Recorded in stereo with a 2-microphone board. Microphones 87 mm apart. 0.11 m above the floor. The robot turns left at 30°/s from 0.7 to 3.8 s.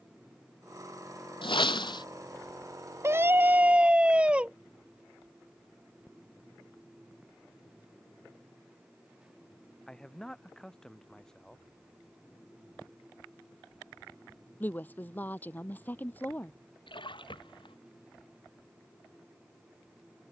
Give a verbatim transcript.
I have not accustomed myself. Louis was lodging on the second floor.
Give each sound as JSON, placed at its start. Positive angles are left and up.
{"t": 1.4, "sound": "a whoosh", "side_deg": 75}
{"t": 3.0, "sound": "a scream", "side_deg": -30}
{"t": 9.9, "sound": "a man speaking", "side_deg": 5}
{"t": 14.6, "sound": "a woman speaking", "side_deg": 20}
{"t": 16.9, "sound": "a splash", "side_deg": 70}